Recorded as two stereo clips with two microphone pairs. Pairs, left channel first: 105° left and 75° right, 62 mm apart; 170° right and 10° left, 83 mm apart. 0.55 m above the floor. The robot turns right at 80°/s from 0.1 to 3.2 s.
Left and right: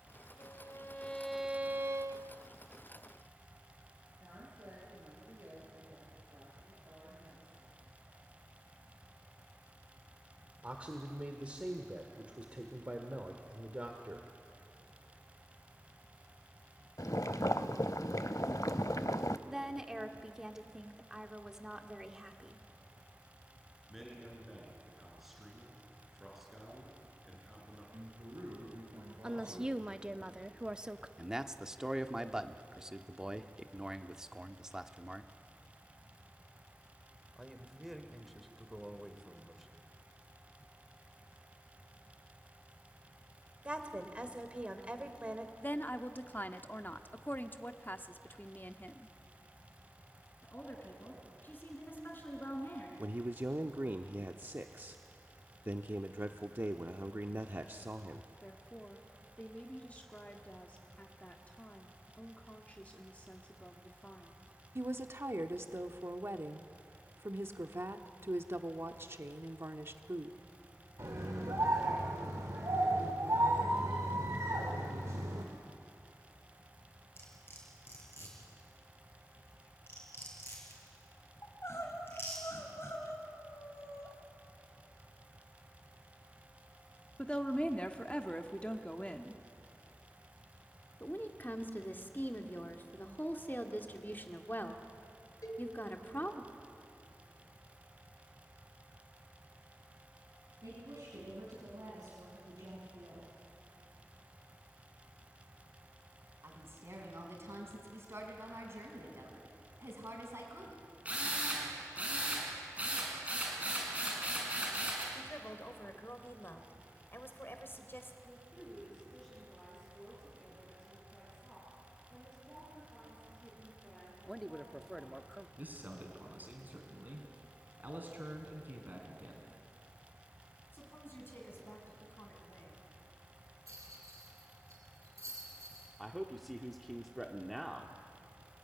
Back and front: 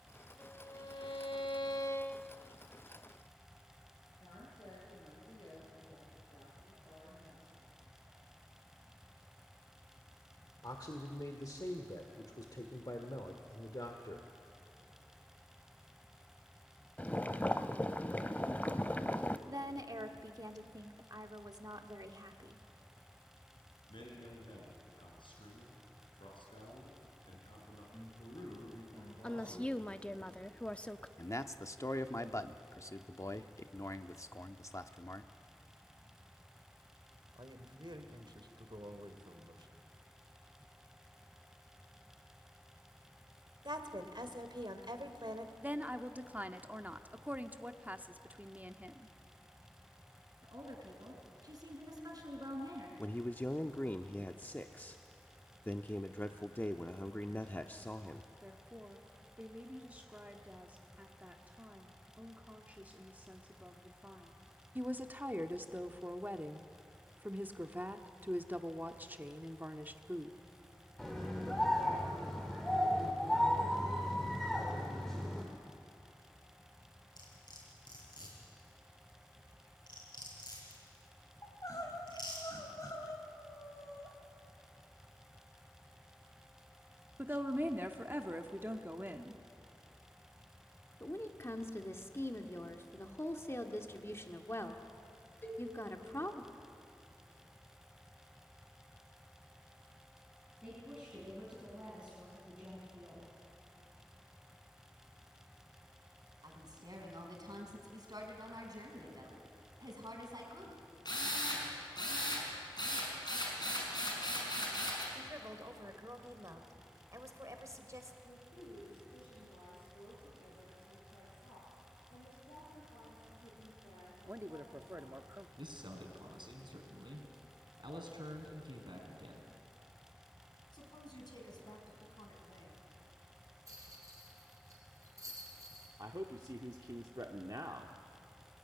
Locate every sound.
0.4 s a violin: 120° left, 0.6 m; by 2.5 s 70° right, 0.6 m
4.2 s a woman speaking: 125° right, 9.5 m
10.6 s a man speaking: 140° right, 1.5 m
17.0 s boiling: 120° left, 0.7 m
19.5 s a woman speaking: 5° left, 1.5 m
23.9 s a man speaking: 160° right, 6.5 m
27.9 s a man speaking: 125° right, 7 m
29.2 s a woman speaking: 130° right, 0.8 m
31.2 s a man speaking: 155° right, 0.9 m
37.4 s a man speaking: 15° left, 2.0 m
43.6 s a woman speaking: 5° right, 2 m
45.6 s a woman speaking: 70° left, 0.9 m
50.4 s a woman speaking: 50° left, 6 m
53.0 s a man speaking: 115° right, 0.8 m
58.4 s a woman speaking: 65° left, 1.4 m
64.8 s a woman speaking: 55° right, 1.2 m
71.0 s a scream: 90° right, 2 m
77.2 s cutlery clinking: 155° left, 7 m
81.4 s crying: 145° left, 4 m
87.2 s a woman speaking: 50° left, 1.0 m
91.0 s a woman speaking: 145° left, 1.7 m
95.4 s a cowbell: 125° left, 2.5 m
100.6 s a woman speaking: 70° right, 6.5 m
106.4 s a woman speaking: 30° right, 5.5 m
111.0 s a drill: 140° right, 6 m
115.2 s a woman speaking: 55° left, 2.5 m
118.2 s a woman speaking: 175° right, 10 m
124.3 s a man speaking: 25° left, 0.7 m
125.6 s a man speaking: 15° right, 4.5 m
130.7 s a woman speaking: 160° left, 4.5 m
133.7 s a rattle: 45° right, 6 m
136.0 s a man speaking: 15° left, 1.0 m